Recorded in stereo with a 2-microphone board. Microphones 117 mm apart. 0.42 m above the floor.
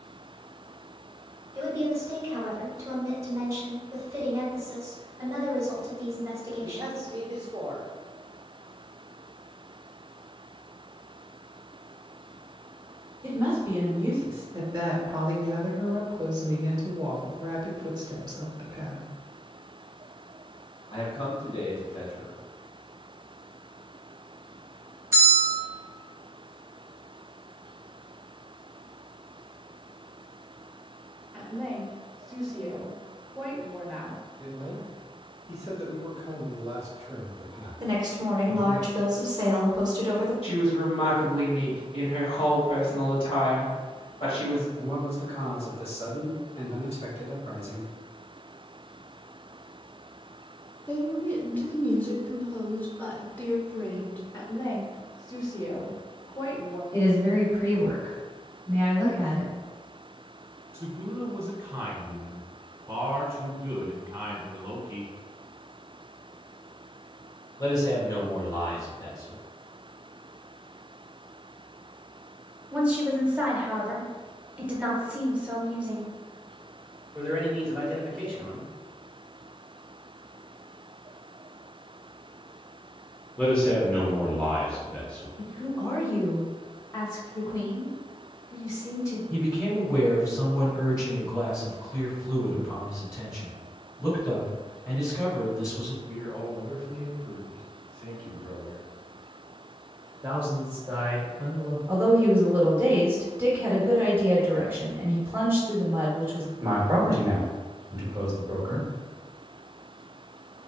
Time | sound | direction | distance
1.6 | a woman speaking | 25° right (ahead or behind) | 1.4 m
6.6 | a man speaking | 35° right (ahead or behind) | 1.1 m
13.2 | a woman speaking | 20° right (ahead or behind) | 1.2 m
14.5 | a woman speaking | 30° right (ahead or behind) | 0.9 m
20.9 | a man speaking | 55° left (ahead or behind) | 1.4 m
25.1 | a bell | 20° right (ahead or behind) | 1.0 m
31.3 | a woman speaking | centre (ahead or behind) | 1.2 m
34.4 | a man speaking | 65° left (ahead or behind) | 1.9 m
37.8 | a woman speaking | 35° right (ahead or behind) | 0.9 m
40.4 | a woman speaking | 55° left (ahead or behind) | 1.8 m
44.8 | a man speaking | 65° left (ahead or behind) | 1.9 m
50.9 | a woman speaking | 15° left (ahead or behind) | 0.8 m
54.3 | a woman speaking | 35° left (ahead or behind) | 0.8 m
56.9 | a woman speaking | 25° left (ahead or behind) | 1.7 m
60.7 | a man speaking | 20° right (ahead or behind) | 1.0 m
67.6 | a man speaking | 30° left (ahead or behind) | 1.0 m
72.7 | a woman speaking | 10° right (ahead or behind) | 1.0 m
77.1 | a man speaking | 5° left (ahead or behind) | 1.3 m
83.4 | a man speaking | 10° left (ahead or behind) | 0.8 m
85.4 | a woman speaking | 35° left (ahead or behind) | 1.5 m
89.3 | a man speaking | 30° left (ahead or behind) | 2.0 m
96.0 | a man speaking | 15° left (ahead or behind) | 1.3 m
100.2 | a man speaking | 15° right (ahead or behind) | 0.9 m
101.9 | a woman speaking | 15° right (ahead or behind) | 1.2 m
106.6 | a man speaking | 25° right (ahead or behind) | 1.0 m